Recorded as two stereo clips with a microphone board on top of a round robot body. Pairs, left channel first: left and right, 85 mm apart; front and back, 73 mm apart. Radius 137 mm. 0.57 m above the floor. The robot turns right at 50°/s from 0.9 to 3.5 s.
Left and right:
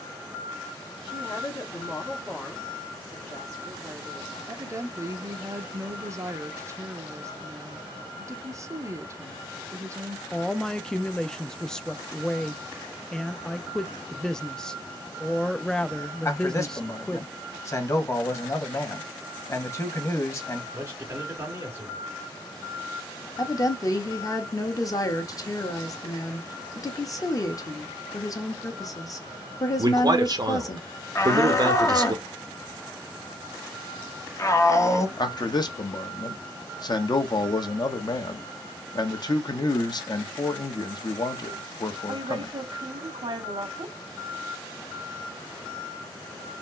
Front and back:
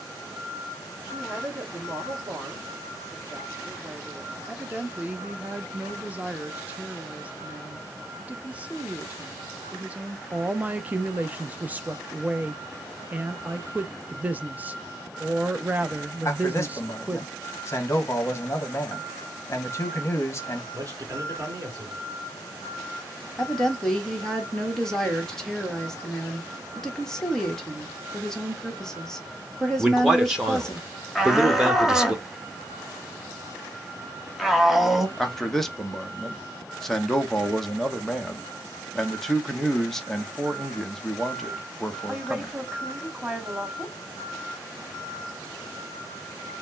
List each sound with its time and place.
1.0 s a woman speaking: 100° left, 1.8 m; by 4.4 s 135° right, 1.8 m
4.5 s a woman speaking: 120° right, 1.0 m
10.3 s a woman speaking: 165° left, 0.6 m
16.2 s a man speaking: 45° left, 1.4 m
20.7 s a man speaking: 145° right, 2.5 m
23.4 s a woman speaking: 80° left, 1.5 m
29.8 s a man speaking: 100° right, 0.9 m
31.1 s a shout: 95° left, 1.2 m
35.2 s a man speaking: 85° left, 1.0 m
42.1 s a woman speaking: 105° right, 1.8 m